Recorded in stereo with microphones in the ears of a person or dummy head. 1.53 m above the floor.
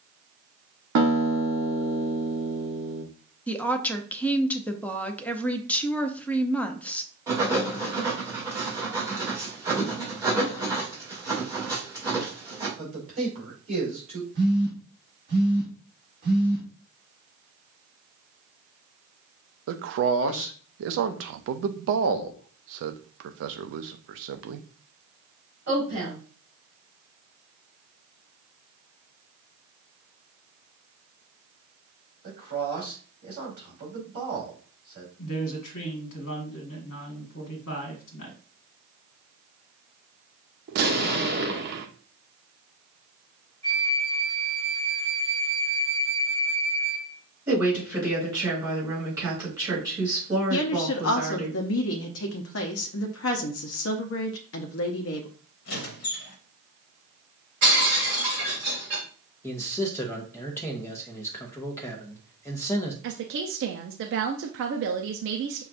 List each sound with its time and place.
0.9 s a guitar: 65° right (ahead or behind), 1.0 m
3.5 s a woman speaking: 5° left (ahead or behind), 0.5 m
7.3 s writing: 20° right (ahead or behind), 1.6 m
12.8 s a man speaking: 40° right (ahead or behind), 2.5 m
14.3 s a phone buzzing: 45° right (ahead or behind), 1.8 m
19.7 s a man speaking: 60° right (ahead or behind), 0.5 m
25.7 s a woman speaking: 50° right (ahead or behind), 2.5 m
32.2 s a man speaking: 50° right (ahead or behind), 2.5 m
35.2 s a woman speaking: 75° left (ahead or behind), 1.5 m
40.7 s an explosion: 55° right (ahead or behind), 0.7 m
43.6 s a flute: 30° right (ahead or behind), 3 m
47.5 s a woman speaking: 20° right (ahead or behind), 2.5 m
50.5 s a woman speaking: 65° left (ahead or behind), 0.6 m
55.6 s a squeak: 60° left (ahead or behind), 1.0 m
57.6 s breaking glass: 50° right (ahead or behind), 1.5 m
59.4 s a man speaking: 15° left (ahead or behind), 0.6 m
63.0 s a woman speaking: 65° right (ahead or behind), 0.5 m